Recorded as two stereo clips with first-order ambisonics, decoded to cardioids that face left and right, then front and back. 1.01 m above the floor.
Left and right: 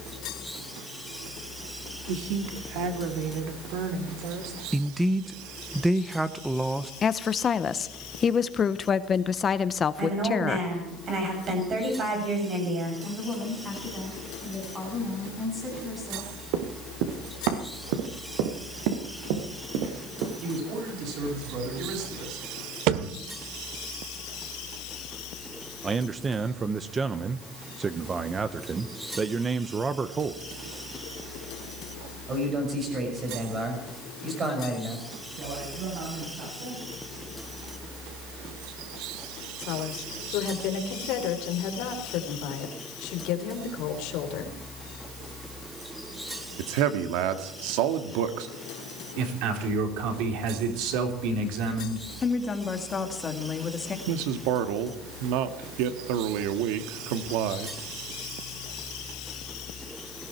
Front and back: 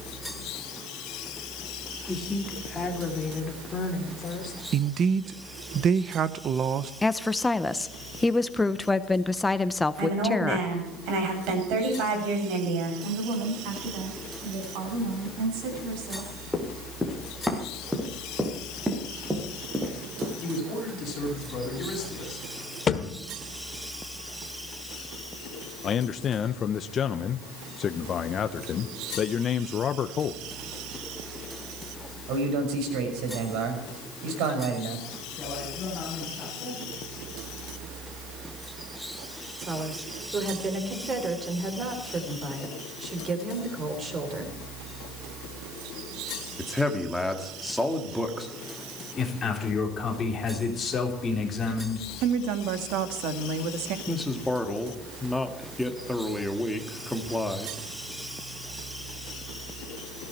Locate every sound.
2.1 s a woman speaking: 85° right, 2 m; by 4.6 s 60° right, 3.5 m
4.7 s a man speaking: 170° right, 0.8 m
7.0 s a woman speaking: 70° left, 0.7 m
10.0 s a woman speaking: 150° right, 7 m
13.0 s a woman speaking: 175° right, 8 m
16.5 s running footsteps: 80° right, 3 m; by 20.3 s 105° right, 4.5 m
20.4 s a man speaking: 55° right, 8 m
22.9 s a thud: 70° right, 1.3 m
25.8 s a man speaking: 35° right, 0.6 m
32.3 s a man speaking: 160° right, 6 m
35.4 s a man speaking: 70° right, 9 m
39.6 s a woman speaking: 115° left, 3.5 m
46.6 s a man speaking: 90° right, 1.8 m
49.2 s a man speaking: 70° right, 3.5 m
52.2 s a woman speaking: 160° left, 2.0 m
54.1 s a man speaking: 85° right, 1.7 m